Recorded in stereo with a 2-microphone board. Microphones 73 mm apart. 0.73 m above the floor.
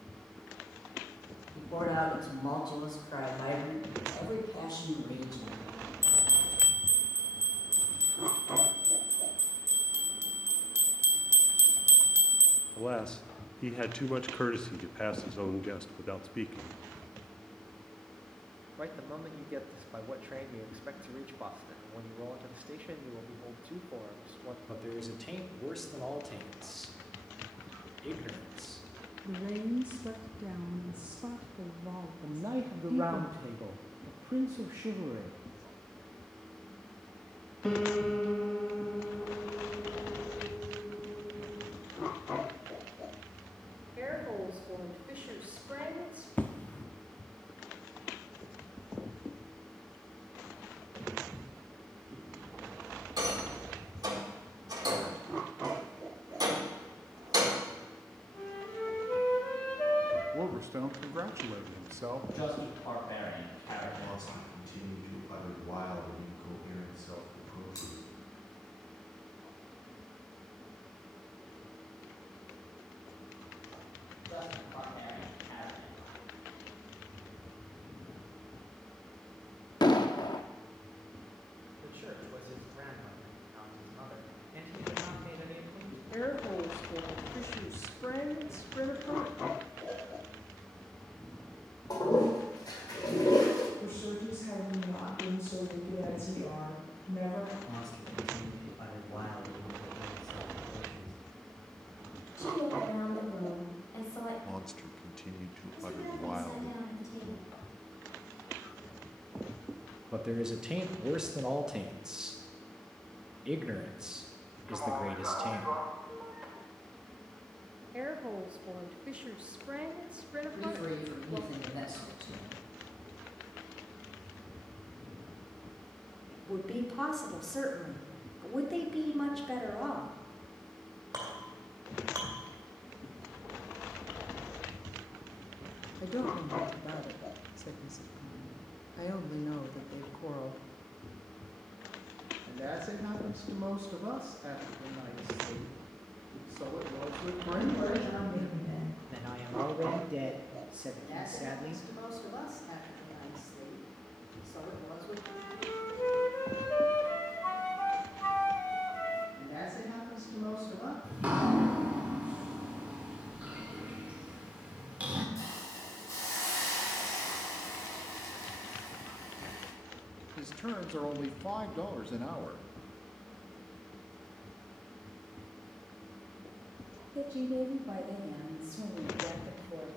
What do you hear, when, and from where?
1.6 s a man speaking: 65° left (ahead or behind), 2.5 m
6.0 s a bell: 40° right (ahead or behind), 0.9 m
12.8 s a man speaking: 10° left (ahead or behind), 0.5 m
18.8 s a man speaking: 20° right (ahead or behind), 0.8 m
24.7 s a man speaking: 5° left (ahead or behind), 1.2 m
29.2 s a woman speaking: 20° right (ahead or behind), 0.6 m
32.2 s a man speaking: 40° right (ahead or behind), 0.7 m
37.6 s a piano: 10° left (ahead or behind), 0.8 m
44.0 s a woman speaking: 20° right (ahead or behind), 2 m
46.4 s an explosion: 20° left (ahead or behind), 0.6 m
53.2 s a rattle: 65° right (ahead or behind), 1.8 m
58.3 s a flute: 25° left (ahead or behind), 3 m
60.3 s a man speaking: 40° right (ahead or behind), 0.7 m
62.3 s a man speaking: 70° left (ahead or behind), 5.5 m
64.0 s a man speaking: 65° left (ahead or behind), 6 m
67.8 s chewing: 60° left (ahead or behind), 4.5 m
74.3 s a man speaking: 65° left (ahead or behind), 3.5 m
79.8 s an explosion: 75° left (ahead or behind), 0.6 m
81.8 s a man speaking: 30° right (ahead or behind), 2 m
86.1 s a woman speaking: 40° left (ahead or behind), 0.9 m
89.9 s a cowbell: 20° left (ahead or behind), 2.0 m
91.9 s a toilet flushing: 65° left (ahead or behind), 2.0 m
93.8 s a woman speaking: 35° left (ahead or behind), 3.5 m
97.6 s a man speaking: 75° left (ahead or behind), 4 m
102.4 s a woman speaking: 45° left (ahead or behind), 3 m
104.4 s a man speaking: 5° left (ahead or behind), 0.6 m
105.8 s a woman speaking: 50° left (ahead or behind), 5 m
110.1 s a man speaking: 10° right (ahead or behind), 0.8 m
114.7 s a man speaking: centre (ahead or behind), 3 m
117.9 s a woman speaking: 15° right (ahead or behind), 0.8 m
120.5 s a man speaking: 75° left (ahead or behind), 6 m
126.3 s a woman speaking: 5° left (ahead or behind), 2 m
131.1 s a clink: 60° right (ahead or behind), 2 m
136.0 s a woman speaking: 55° left (ahead or behind), 0.8 m
142.5 s a woman speaking: 30° right (ahead or behind), 1.1 m
147.5 s a woman speaking: 80° left, 4.5 m
149.1 s a man speaking: 20° right (ahead or behind), 0.8 m
151.0 s a woman speaking: 60° left (ahead or behind), 2.5 m
155.2 s a flute: 30° left (ahead or behind), 1.2 m
159.4 s a woman speaking: 75° left (ahead or behind), 5.5 m
161.0 s dripping: 20° right (ahead or behind), 1.4 m
165.3 s a hiss: 50° left (ahead or behind), 3.5 m
170.4 s a man speaking: 10° left (ahead or behind), 0.8 m
177.2 s a woman speaking: 30° right (ahead or behind), 1.3 m